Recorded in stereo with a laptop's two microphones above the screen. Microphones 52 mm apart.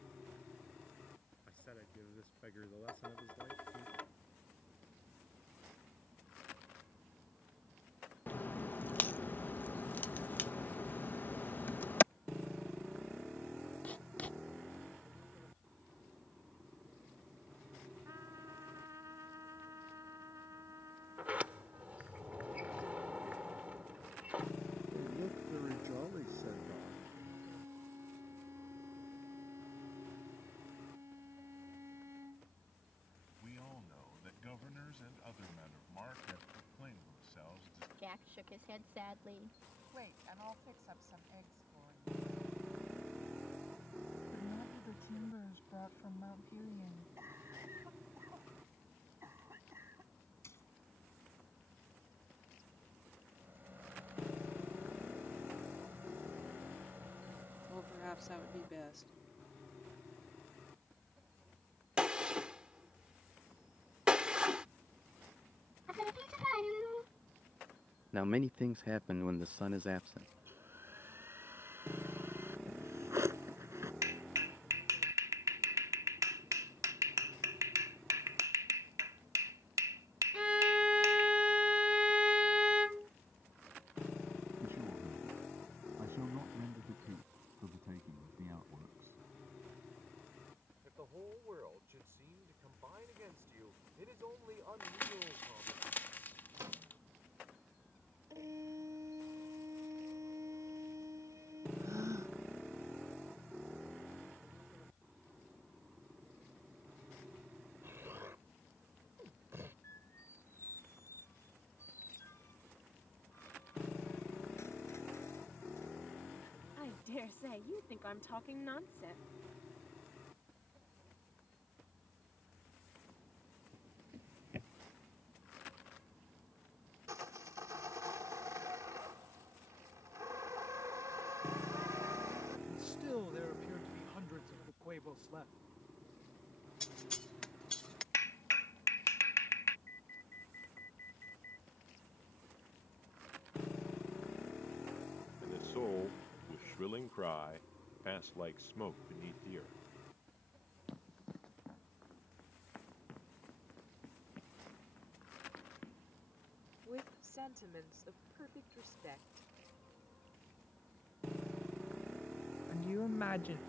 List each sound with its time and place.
1.5 s a man speaking: 25° left (ahead or behind)
2.9 s dishes clattering: 30° left (ahead or behind)
8.3 s a crack: 35° left (ahead or behind)
13.8 s writing: 30° left (ahead or behind)
18.1 s a trumpet: 70° right (ahead or behind)
21.2 s a sliding door: 25° right (ahead or behind)
24.9 s a man speaking: 60° right (ahead or behind)
27.1 s a violin: 60° right (ahead or behind)
33.4 s a man speaking: 15° left (ahead or behind)
38.0 s a woman speaking: 35° right (ahead or behind)
39.9 s a woman speaking: 80° right
44.3 s a woman speaking: 50° left (ahead or behind)
47.2 s a cough: 50° right (ahead or behind)
50.4 s a splash: 55° left (ahead or behind)
53.3 s a rattle: 40° right (ahead or behind)
57.7 s a woman speaking: centre (ahead or behind)
62.0 s a gunshot: 15° right (ahead or behind)
65.9 s singing: 15° right (ahead or behind)
68.1 s a man speaking: 25° right (ahead or behind)
70.4 s a hair dryer: 45° right (ahead or behind)
72.7 s a drawer: 60° right (ahead or behind)
74.0 s a clap: 85° right
80.3 s a violin: 20° right (ahead or behind)
84.6 s a man speaking: 50° right (ahead or behind)
90.8 s a man speaking: 50° right (ahead or behind)
94.8 s crumpling: 40° left (ahead or behind)
96.5 s a microwave: 65° right (ahead or behind)
98.3 s a violin: 75° right (ahead or behind)
101.8 s a gasp: 65° right (ahead or behind)
107.8 s an explosion: 55° right (ahead or behind)
109.8 s a squeak: 60° left (ahead or behind)
116.8 s a woman speaking: 40° left (ahead or behind)
123.7 s a drawer: 50° right (ahead or behind)
127.1 s sawing: 80° right
132.7 s a man speaking: 20° right (ahead or behind)
136.8 s scissors: 15° left (ahead or behind)
138.1 s a clap: 65° left (ahead or behind)
139.9 s an alarm: 50° left (ahead or behind)
145.4 s a man speaking: 50° left (ahead or behind)
150.9 s running footsteps: 10° left (ahead or behind); by 156.0 s 35° left (ahead or behind)
156.8 s a woman speaking: 55° right (ahead or behind)
162.7 s a woman speaking: 35° left (ahead or behind)